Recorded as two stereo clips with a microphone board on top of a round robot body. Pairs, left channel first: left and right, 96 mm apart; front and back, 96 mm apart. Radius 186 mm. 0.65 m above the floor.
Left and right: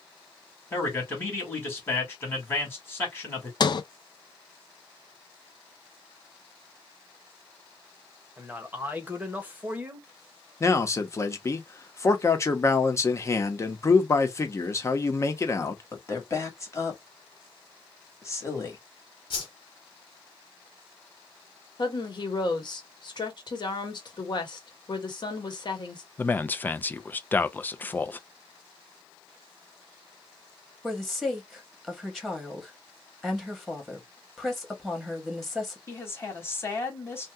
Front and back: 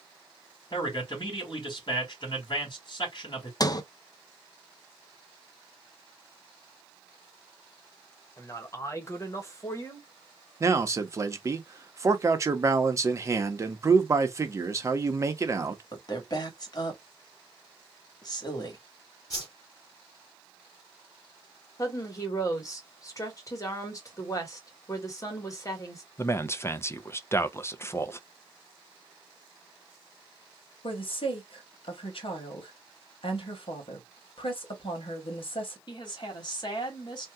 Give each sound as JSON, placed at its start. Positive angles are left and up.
{"t": 0.7, "sound": "a man speaking", "azimuth_deg": 25, "distance_m": 1.8}
{"t": 3.6, "sound": "a sliding door", "azimuth_deg": 50, "distance_m": 0.6}
{"t": 8.4, "sound": "a man speaking", "azimuth_deg": -30, "distance_m": 1.3}
{"t": 10.6, "sound": "a man speaking", "azimuth_deg": 135, "distance_m": 1.0}
{"t": 15.9, "sound": "a woman speaking", "azimuth_deg": 35, "distance_m": 1.7}
{"t": 19.3, "sound": "a whoosh", "azimuth_deg": 55, "distance_m": 1.4}
{"t": 21.8, "sound": "a woman speaking", "azimuth_deg": 55, "distance_m": 1.5}
{"t": 26.2, "sound": "a man speaking", "azimuth_deg": 35, "distance_m": 0.6}
{"t": 30.8, "sound": "a woman speaking", "azimuth_deg": 5, "distance_m": 1.4}
{"t": 35.9, "sound": "a woman speaking", "azimuth_deg": 30, "distance_m": 1.8}